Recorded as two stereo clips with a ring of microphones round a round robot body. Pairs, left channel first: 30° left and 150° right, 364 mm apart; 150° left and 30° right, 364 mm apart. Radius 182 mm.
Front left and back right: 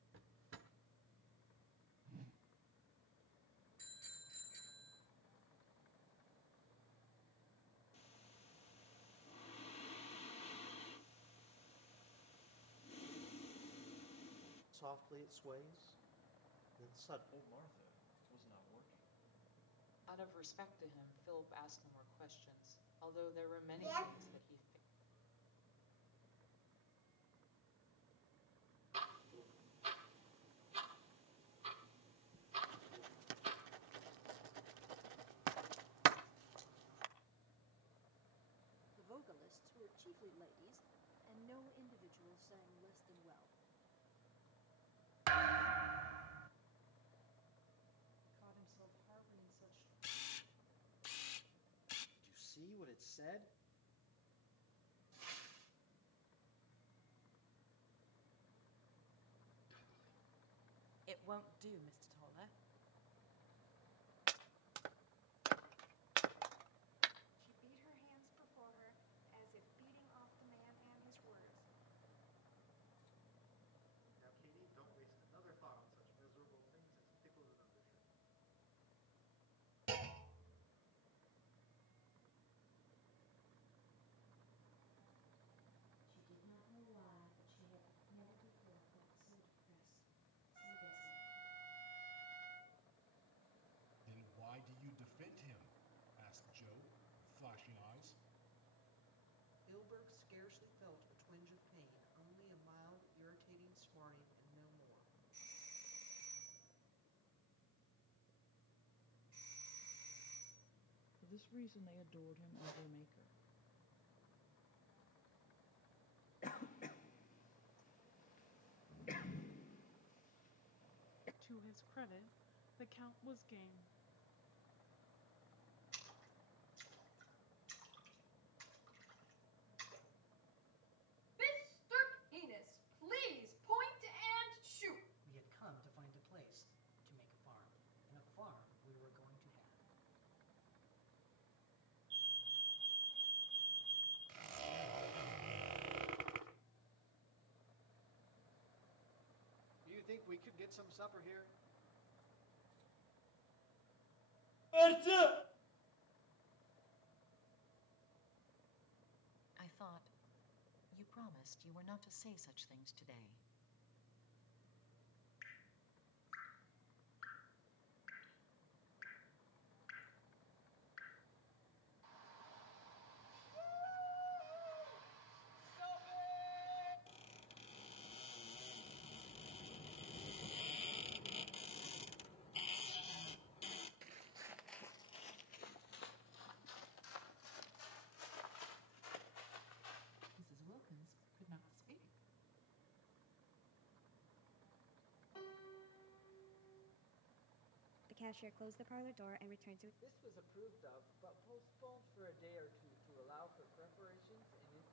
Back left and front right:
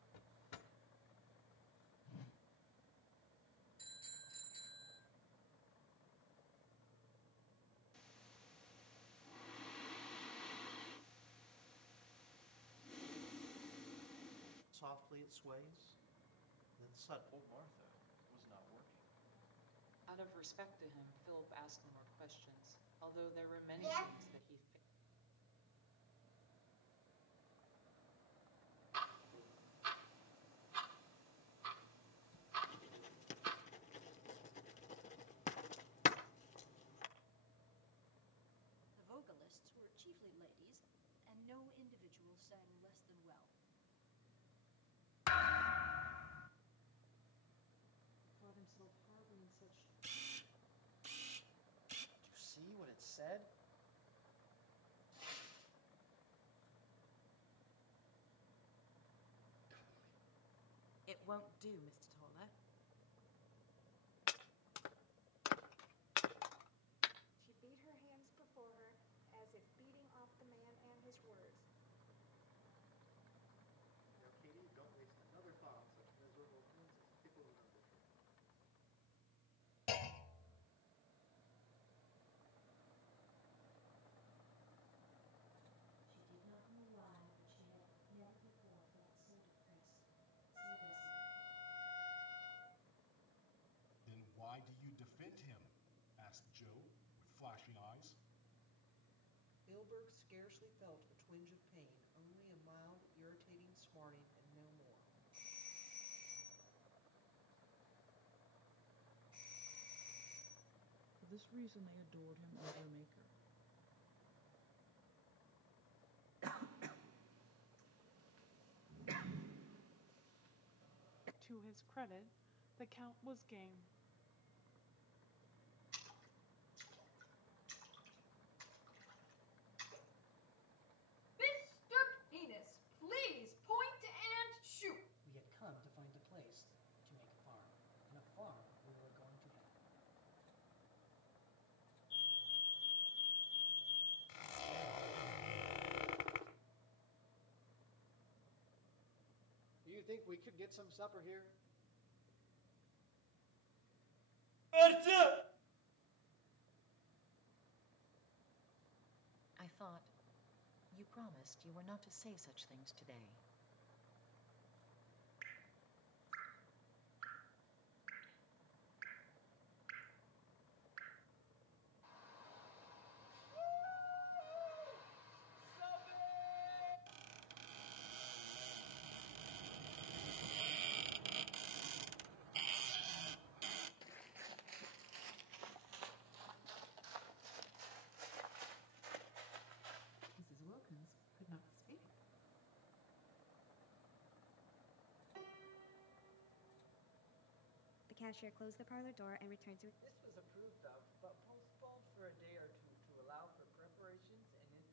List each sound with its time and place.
0.1 s a drawer: 150° left, 1.4 m
2.0 s a whoosh: 145° left, 0.8 m
3.8 s a bicycle bell: 105° right, 10 m
7.9 s breathing: 65° left, 0.9 m
14.7 s a man speaking: 70° right, 1.7 m
17.3 s a man speaking: 35° right, 3 m
20.1 s a woman speaking: 5° right, 2 m
23.8 s a child speaking: 65° right, 1.3 m
28.9 s ticking: 75° right, 1.6 m
32.6 s writing: 140° right, 1.0 m
39.0 s a woman speaking: 70° right, 1.3 m
45.3 s a thud: 165° right, 1.2 m
48.2 s a woman speaking: 140° right, 2 m
50.0 s a camera shutter: 40° left, 0.7 m
52.2 s a man speaking: 35° right, 1.6 m
55.1 s a whoosh: 105° right, 3.5 m
59.7 s whispering: 45° right, 7 m
61.1 s a woman speaking: 165° right, 1.5 m
64.3 s chopping: 165° right, 0.8 m
67.4 s a woman speaking: 110° right, 3 m
74.2 s a man speaking: 95° right, 6.5 m
79.9 s a clunk: 155° left, 2 m
86.1 s a woman speaking: 50° right, 8 m
90.5 s a trumpet: 110° right, 4 m
94.1 s a man speaking: 160° left, 3 m
99.7 s a woman speaking: 95° right, 3.5 m
105.3 s a doorbell: 105° right, 6.5 m
111.2 s a woman speaking: 15° right, 0.8 m
112.5 s a whoosh: 115° right, 9 m
116.4 s a cough: 25° right, 0.8 m
121.4 s a woman speaking: 60° left, 1.0 m
125.9 s a splash: 90° right, 4 m
131.4 s a shout: 135° right, 2.5 m
135.2 s a man speaking: 105° right, 4.5 m
142.1 s a fire alarm: 125° right, 7.5 m
144.3 s a zipper: 155° left, 3.5 m
149.8 s a man speaking: 105° right, 2 m
154.7 s a scream: 45° right, 1.7 m
159.6 s a woman speaking: 60° left, 1.0 m
165.4 s dripping: 25° right, 0.8 m
172.0 s a shout: 115° right, 3.5 m
177.1 s a squeak: 45° right, 1.0 m
184.0 s footsteps: 155° right, 0.7 m; by 190.3 s 20° right, 3.5 m
190.4 s a woman speaking: 125° right, 4.5 m
195.3 s a piano: 50° right, 4 m
198.1 s a woman speaking: 170° left, 0.7 m
200.0 s a man speaking: 50° right, 3 m